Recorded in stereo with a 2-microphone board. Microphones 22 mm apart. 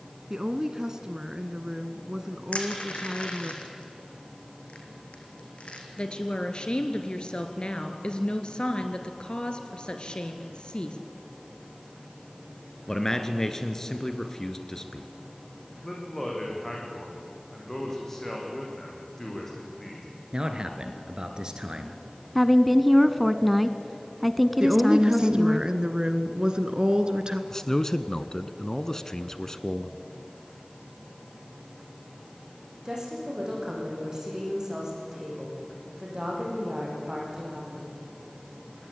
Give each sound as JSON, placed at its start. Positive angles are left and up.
{"t": 0.3, "sound": "a woman speaking", "side_deg": -30, "distance_m": 1.2}
{"t": 2.5, "sound": "crushing", "side_deg": 65, "distance_m": 3.0}
{"t": 6.0, "sound": "a woman speaking", "side_deg": 45, "distance_m": 2.0}
{"t": 12.9, "sound": "a man speaking", "side_deg": 25, "distance_m": 2.0}
{"t": 15.8, "sound": "a man speaking", "side_deg": 20, "distance_m": 7.5}
{"t": 20.3, "sound": "a man speaking", "side_deg": -35, "distance_m": 2.0}
{"t": 22.4, "sound": "a woman speaking", "side_deg": 0, "distance_m": 1.0}
{"t": 24.6, "sound": "a woman speaking", "side_deg": -40, "distance_m": 1.5}
{"t": 27.5, "sound": "a man speaking", "side_deg": 25, "distance_m": 1.1}
{"t": 32.9, "sound": "a woman speaking", "side_deg": -25, "distance_m": 9.0}